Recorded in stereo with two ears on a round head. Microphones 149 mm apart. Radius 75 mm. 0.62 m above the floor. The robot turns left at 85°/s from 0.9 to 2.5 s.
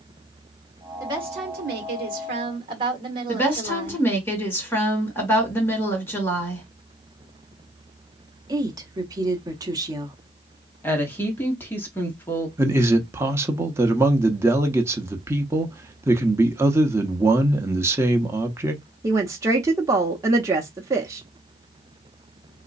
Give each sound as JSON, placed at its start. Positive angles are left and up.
{"t": 1.0, "sound": "a woman speaking", "azimuth_deg": -20, "distance_m": 1.5}
{"t": 3.3, "sound": "a woman speaking", "side_deg": 15, "distance_m": 2.0}
{"t": 8.5, "sound": "a woman speaking", "side_deg": -20, "distance_m": 1.0}
{"t": 10.8, "sound": "a woman speaking", "side_deg": 15, "distance_m": 1.2}
{"t": 12.6, "sound": "a man speaking", "side_deg": -15, "distance_m": 0.6}
{"t": 19.0, "sound": "a woman speaking", "side_deg": -20, "distance_m": 0.6}